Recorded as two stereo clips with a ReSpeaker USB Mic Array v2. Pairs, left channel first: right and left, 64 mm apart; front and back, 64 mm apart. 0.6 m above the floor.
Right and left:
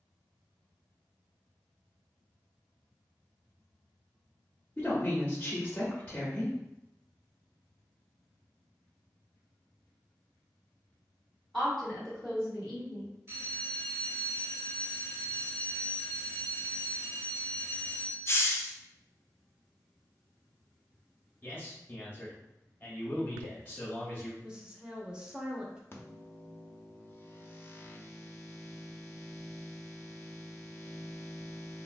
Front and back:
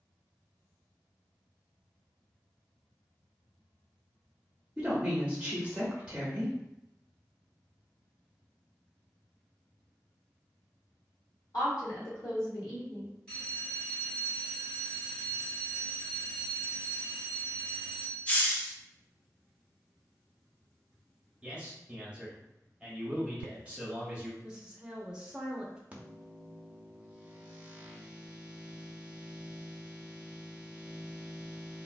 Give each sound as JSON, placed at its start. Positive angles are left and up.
{"t": 4.8, "sound": "a woman speaking", "azimuth_deg": -120, "distance_m": 0.8}
{"t": 11.5, "sound": "a woman speaking", "azimuth_deg": 5, "distance_m": 1.7}
{"t": 13.3, "sound": "a bell", "azimuth_deg": 70, "distance_m": 1.2}
{"t": 18.3, "sound": "a hiss", "azimuth_deg": -55, "distance_m": 0.5}
{"t": 21.4, "sound": "a man speaking", "azimuth_deg": -120, "distance_m": 0.8}
{"t": 24.4, "sound": "a woman speaking", "azimuth_deg": 130, "distance_m": 0.6}
{"t": 25.9, "sound": "a microwave", "azimuth_deg": -125, "distance_m": 0.5}